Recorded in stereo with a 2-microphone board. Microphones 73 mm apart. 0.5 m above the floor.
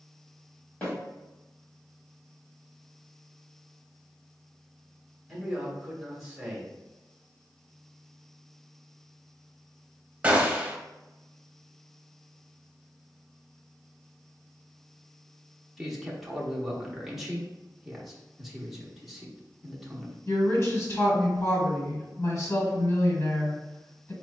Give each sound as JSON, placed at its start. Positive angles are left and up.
{"t": 0.8, "sound": "a snare drum", "side_deg": 25, "distance_m": 1.6}
{"t": 5.3, "sound": "a man speaking", "side_deg": -5, "distance_m": 1.2}
{"t": 10.2, "sound": "a gunshot", "side_deg": -15, "distance_m": 0.5}
{"t": 15.8, "sound": "a man speaking", "side_deg": 0, "distance_m": 0.8}
{"t": 20.3, "sound": "a woman speaking", "side_deg": 40, "distance_m": 1.4}